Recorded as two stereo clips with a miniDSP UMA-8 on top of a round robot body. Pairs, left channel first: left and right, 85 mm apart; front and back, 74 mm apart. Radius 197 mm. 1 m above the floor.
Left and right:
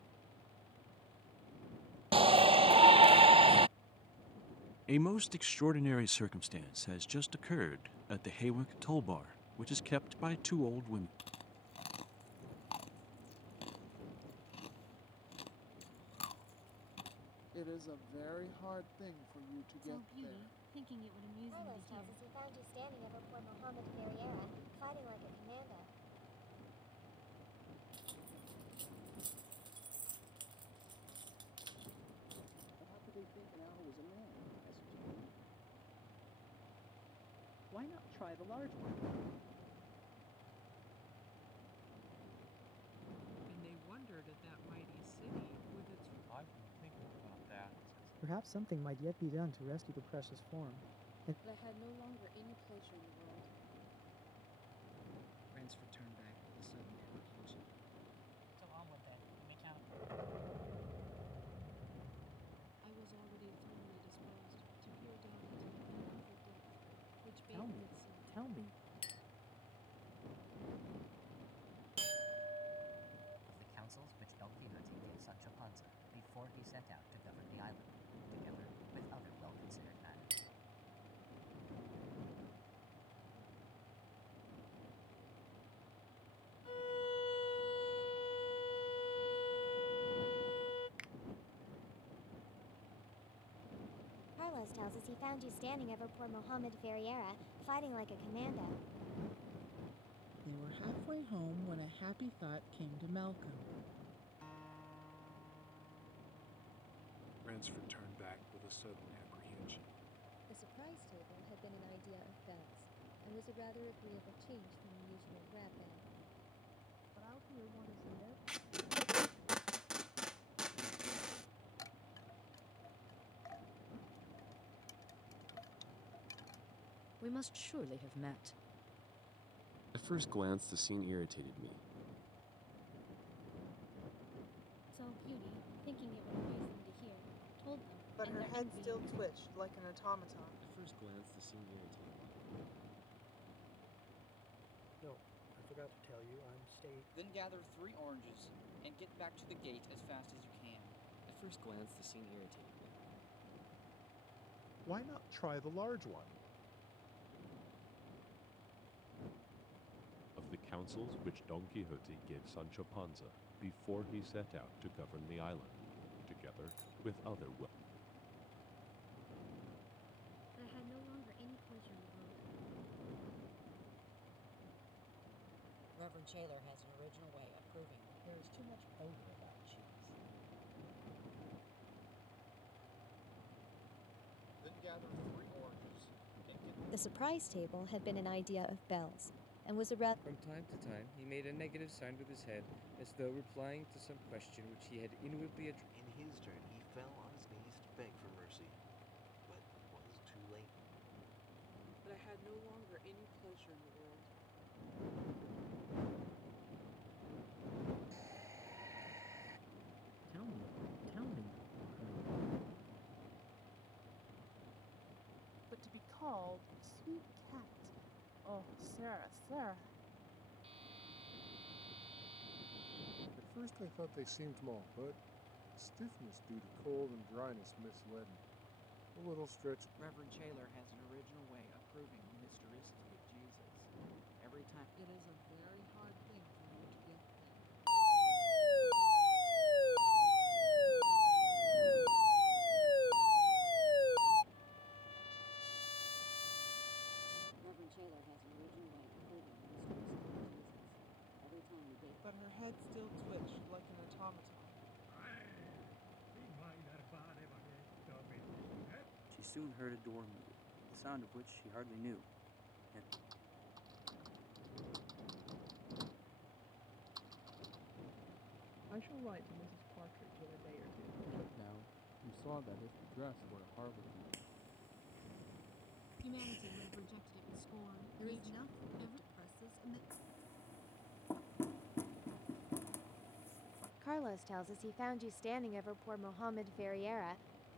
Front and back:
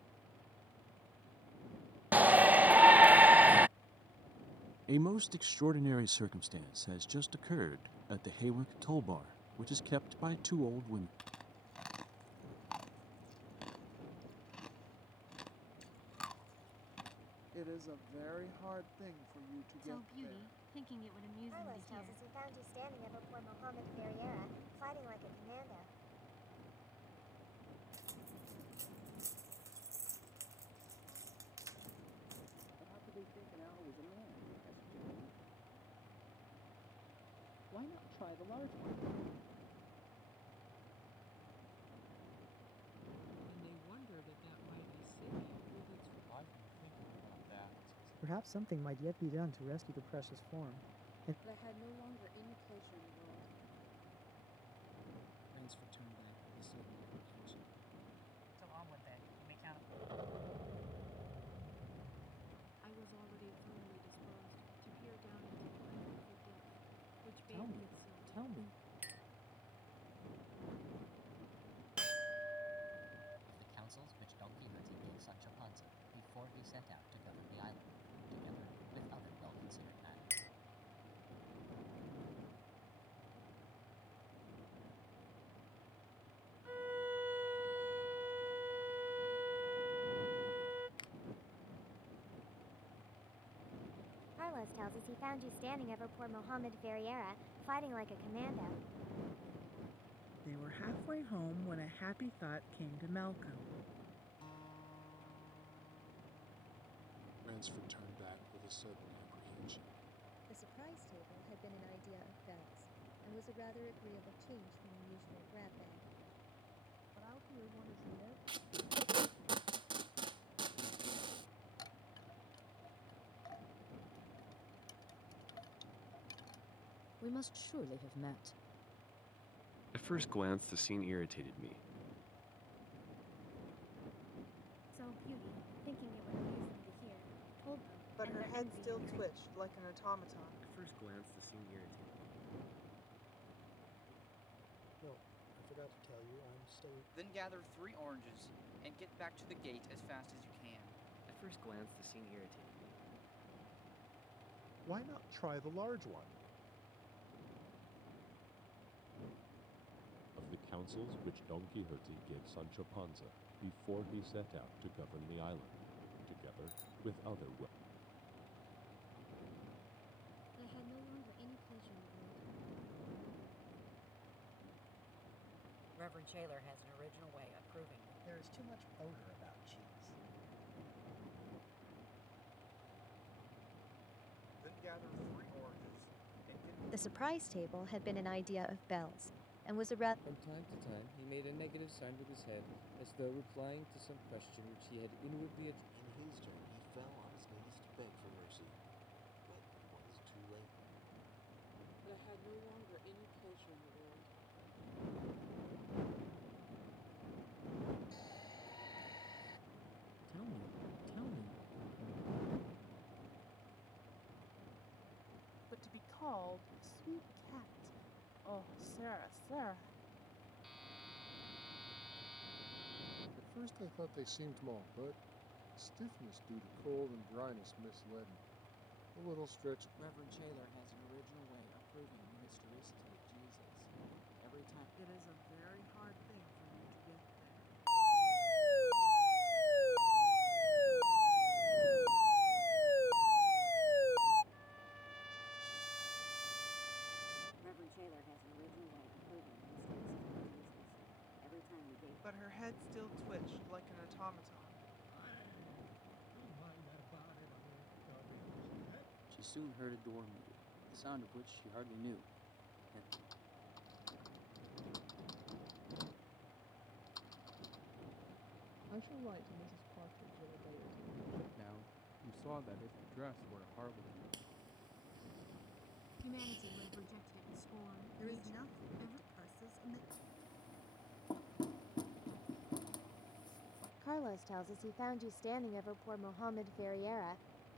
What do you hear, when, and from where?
2.1 s a shout: 110° right
4.9 s a man speaking: 175° left
11.2 s chewing: 80° left
17.5 s a woman speaking: 130° left
19.8 s a woman speaking: 80° right
21.5 s a woman speaking: 125° right
27.9 s keys jangling: 130° right
32.8 s a man speaking: 65° left
37.7 s a man speaking: 10° left
43.5 s a woman speaking: 5° left
46.3 s a man speaking: 15° left
48.2 s a man speaking: 135° right
51.4 s a woman speaking: 45° left
55.5 s a man speaking: 10° left
58.6 s a man speaking: 125° right
59.9 s an explosion: 150° right
62.8 s a woman speaking: 65° right
67.5 s a man speaking: 160° right
69.0 s a clink: 115° left
72.0 s a clink: 100° right
73.5 s a man speaking: 150° right
80.3 s a clink: 60° right
86.7 s a violin: 110° left
91.0 s a finger snap: 10° right
94.4 s a woman speaking: 110° left
100.5 s a woman speaking: 65° right
104.4 s a guitar: 15° left
107.4 s a man speaking: 160° left
110.5 s a woman speaking: 50° left
117.2 s a woman speaking: 140° right
118.5 s tape being pulled: 175° right
121.8 s a chime: 35° left
127.2 s a woman speaking: 5° right
129.9 s a man speaking: 70° right
134.9 s a woman speaking: 60° left
138.2 s a woman speaking: 45° left
140.6 s a man speaking: 65° right
145.0 s a man speaking: 20° left
147.1 s a man speaking: 90° left
151.3 s a man speaking: 75° left
154.9 s a man speaking: 140° left
160.4 s a man speaking: straight behind
166.7 s a bicycle bell: 35° right
170.6 s a woman speaking: 15° left
176.0 s a woman speaking: 110° right
178.2 s a man speaking: 90° right
184.6 s a man speaking: 55° left
186.9 s a woman speaking: 80° left
190.2 s a man speaking: straight ahead
195.9 s a man speaking: 170° right
202.1 s a woman speaking: 5° right
208.1 s a shout: 30° right
210.3 s a man speaking: 15° right
215.7 s a woman speaking: 40° right
220.6 s a buzzer: 95° right
223.4 s a man speaking: 145° right
230.0 s a woman speaking: 15° left
235.0 s a woman speaking: 60° right
237.9 s a fire alarm: 55° left
244.5 s a trumpet: 95° left
247.6 s a woman speaking: 60° right
252.2 s a woman speaking: 95° right
255.1 s singing: 20° left
259.3 s a man speaking: 155° right
263.1 s typing on a keyboard: 40° right
268.9 s a woman speaking: 165° right
271.6 s a man speaking: 85° left
274.3 s writing: 155° right
276.2 s a woman speaking: 50° left
278.2 s a woman speaking: 55° left
280.1 s knocking: 25° left
284.0 s a woman speaking: straight ahead